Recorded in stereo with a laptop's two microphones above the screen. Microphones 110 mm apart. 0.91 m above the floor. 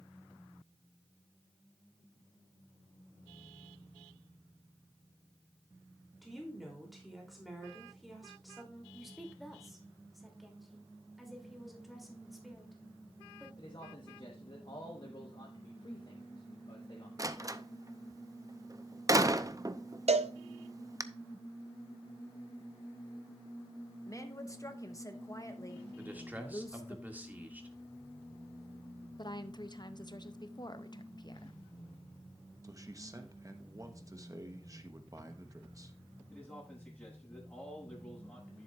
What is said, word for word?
Do you know T X Meredith? He asked suddenly. You speak thus, said Genji, as if he was addressing the spirit. But it is often suggested that all liberals ought to be free thinkers, but they ought not. Men who had struck him said quietly, the distress Loose of the besieged. But I am three times as rich as before, returned Pierre. So she sent at once to say she would buy the dress. It is often suggested that all liberals ought to be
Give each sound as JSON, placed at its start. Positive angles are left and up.
{"t": 6.2, "sound": "a woman speaking", "side_deg": 0, "distance_m": 3.0}
{"t": 8.9, "sound": "a woman speaking", "side_deg": 0, "distance_m": 3.0}
{"t": 13.6, "sound": "a man speaking", "side_deg": 45, "distance_m": 1.2}
{"t": 17.2, "sound": "a door slam", "side_deg": -30, "distance_m": 0.6}
{"t": 20.1, "sound": "a cowbell", "side_deg": -75, "distance_m": 0.5}
{"t": 24.1, "sound": "a woman speaking", "side_deg": 30, "distance_m": 0.9}
{"t": 26.0, "sound": "a man speaking", "side_deg": -15, "distance_m": 1.9}
{"t": 29.2, "sound": "a woman speaking", "side_deg": 40, "distance_m": 0.6}
{"t": 32.6, "sound": "a man speaking", "side_deg": -30, "distance_m": 0.9}
{"t": 36.3, "sound": "a man speaking", "side_deg": 15, "distance_m": 7.0}